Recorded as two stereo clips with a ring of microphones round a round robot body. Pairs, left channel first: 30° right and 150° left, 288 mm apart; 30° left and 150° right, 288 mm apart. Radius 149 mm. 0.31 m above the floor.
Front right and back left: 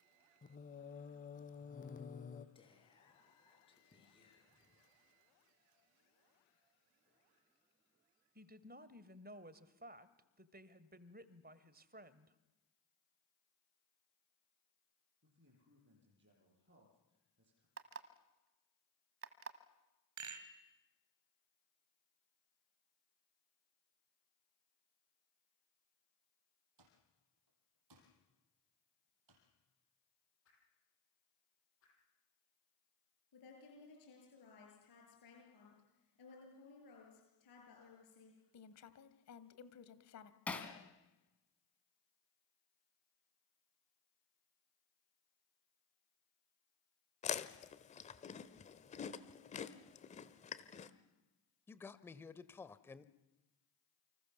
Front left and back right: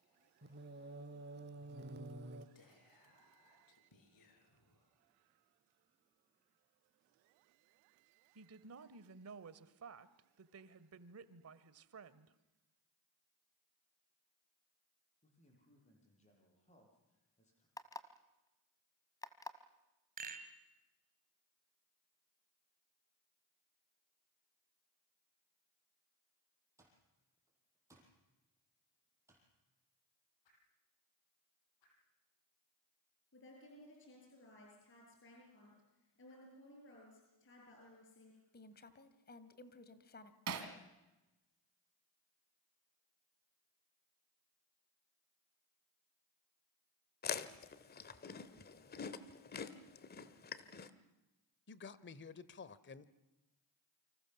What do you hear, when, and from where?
0.4 s singing: 95° right, 2.5 m
2.5 s whispering: 45° left, 6.5 m
8.3 s a woman speaking: 160° right, 1.3 m
15.2 s a man speaking: 95° left, 9 m
17.8 s an alarm clock: 110° left, 1.5 m
20.2 s a rattle: 150° left, 2 m
26.8 s an alarm clock: 130° left, 6.5 m
30.4 s a whoosh: 15° left, 7.5 m
33.3 s a woman speaking: 20° right, 7.5 m
38.5 s a woman speaking: 20° right, 2.0 m
40.5 s hammering: 115° right, 2.5 m
47.2 s chewing: 15° left, 1.2 m
51.7 s a man speaking: 50° left, 1.1 m